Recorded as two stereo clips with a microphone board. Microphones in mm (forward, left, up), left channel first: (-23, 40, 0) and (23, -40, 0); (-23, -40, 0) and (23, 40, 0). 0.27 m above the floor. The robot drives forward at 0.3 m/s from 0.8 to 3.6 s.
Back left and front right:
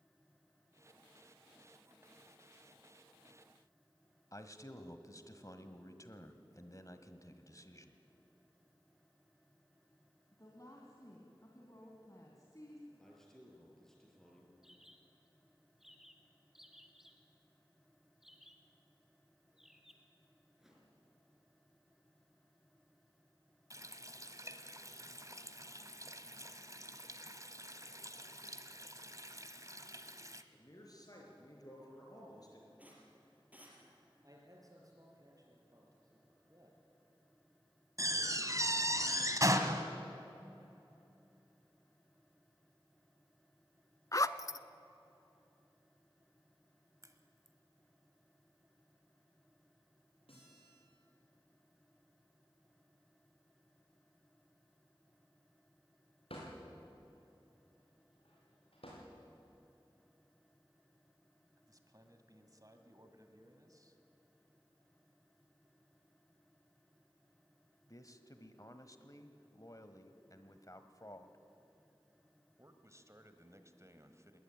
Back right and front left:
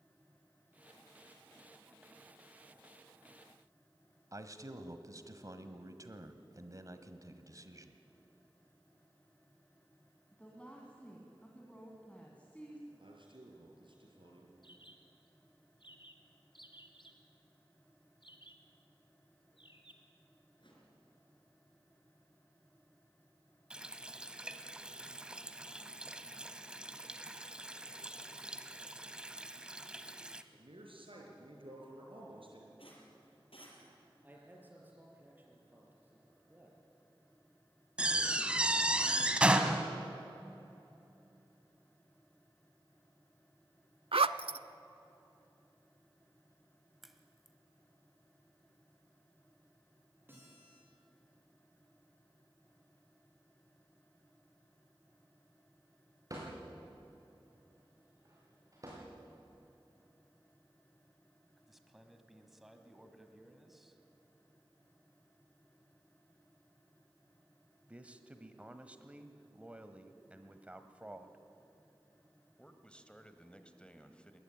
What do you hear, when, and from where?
4.3 s a man speaking: 90° left, 1.5 m
10.3 s a woman speaking: 165° left, 2.5 m
13.0 s a man speaking: 35° left, 5 m
14.6 s a bird: 145° right, 1.8 m
20.6 s a whoosh: 145° right, 4.5 m
23.7 s a running tap: 15° right, 0.9 m
30.5 s a man speaking: 75° left, 5 m
32.8 s a rattle: 135° right, 5 m
34.2 s a man speaking: 10° right, 5 m
38.0 s a door slam: 15° right, 1.4 m
44.1 s a zipper: 65° left, 0.5 m
47.0 s a crack: 25° right, 1.4 m
50.3 s a guitar: 125° left, 9 m
56.3 s a thud: 115° left, 6.5 m
61.6 s a man speaking: 25° right, 1.8 m
67.9 s a man speaking: 130° left, 1.2 m
72.6 s a man speaking: 50° right, 1.4 m